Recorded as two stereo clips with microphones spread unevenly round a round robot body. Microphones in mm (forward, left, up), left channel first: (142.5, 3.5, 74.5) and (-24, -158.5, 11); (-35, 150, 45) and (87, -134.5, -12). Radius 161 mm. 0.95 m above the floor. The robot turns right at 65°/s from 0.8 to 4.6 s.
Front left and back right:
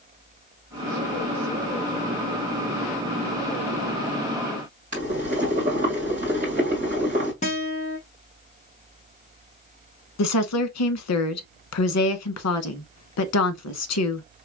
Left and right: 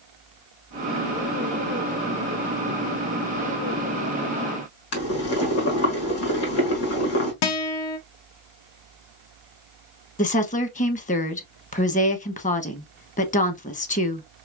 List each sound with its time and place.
4.9 s boiling: 155° left, 1.4 m
7.4 s a guitar: 110° left, 0.6 m
10.2 s a woman speaking: 45° left, 0.9 m